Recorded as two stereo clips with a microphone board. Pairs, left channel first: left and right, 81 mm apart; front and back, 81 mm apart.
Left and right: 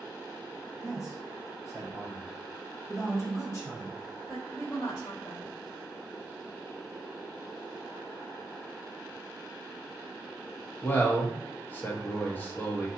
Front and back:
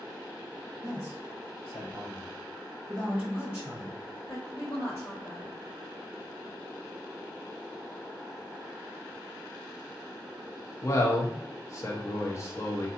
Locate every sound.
0.8 s a man speaking: 115° left, 1.6 m
4.3 s a woman speaking: 40° left, 1.7 m
10.8 s a man speaking: 35° left, 0.6 m